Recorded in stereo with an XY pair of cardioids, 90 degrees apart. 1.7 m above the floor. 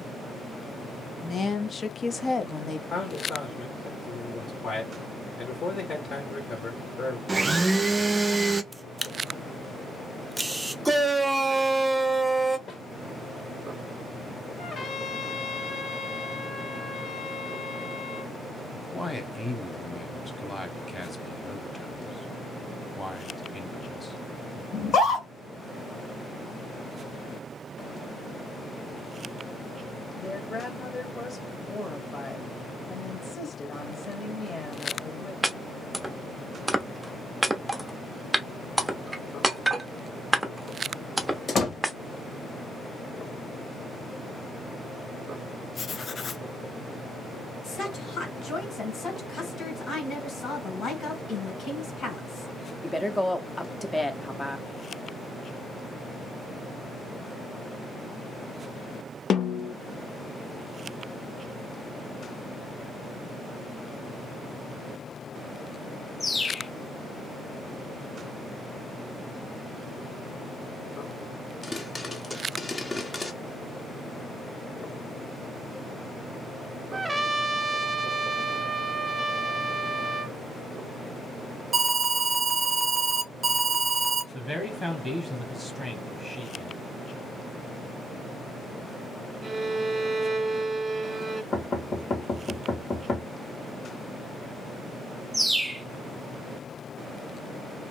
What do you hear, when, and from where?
1.2 s a woman speaking: 45° left, 0.8 m
2.9 s a man speaking: 50° left, 1.5 m
7.3 s a blender: 25° right, 0.6 m
8.7 s a camera shutter: 10° right, 0.5 m
10.8 s a shout: 10° right, 0.9 m
12.7 s a snare drum: 60° left, 1.8 m
14.6 s a trumpet: 60° left, 1.3 m
18.7 s a man speaking: 15° left, 1.2 m
24.7 s a scream: 60° left, 2 m
30.2 s a woman speaking: 35° left, 1.3 m
35.4 s chopping: 10° right, 0.7 m
41.5 s a door slam: 45° left, 1.6 m
45.8 s writing: 50° left, 0.6 m
47.6 s a woman speaking: 55° left, 2 m
52.8 s a woman speaking: 15° left, 0.8 m
59.3 s a snare drum: 60° left, 0.7 m
66.2 s a bird: 35° left, 0.6 m
71.6 s a pop: 25° left, 1.0 m
76.9 s a trumpet: 15° right, 0.6 m
81.7 s an alarm: 35° right, 0.7 m
84.3 s a man speaking: 5° left, 1.2 m
89.4 s a violin: 35° right, 1.1 m
91.5 s knocking: 55° left, 1.6 m
95.3 s a bird: 10° right, 0.9 m